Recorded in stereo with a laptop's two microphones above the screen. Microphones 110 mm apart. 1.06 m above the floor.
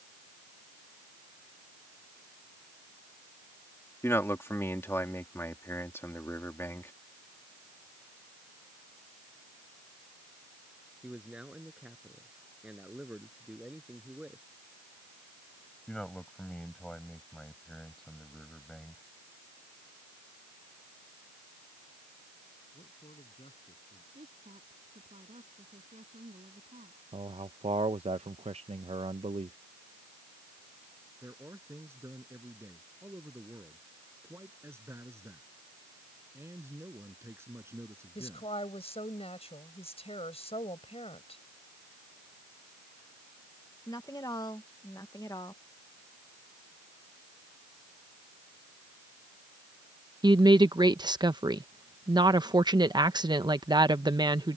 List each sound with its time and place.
4.0 s a man speaking: 25° left (ahead or behind)
11.0 s a man speaking: 10° right (ahead or behind)
15.9 s a man speaking: 10° left (ahead or behind)
22.7 s a man speaking: 75° left (ahead or behind)
24.1 s a woman speaking: 80° right
27.1 s a man speaking: 70° right (ahead or behind)
31.2 s a man speaking: 25° right (ahead or behind)
38.1 s a woman speaking: 65° left (ahead or behind)
43.9 s a woman speaking: 35° left (ahead or behind)
50.2 s a woman speaking: 40° right (ahead or behind)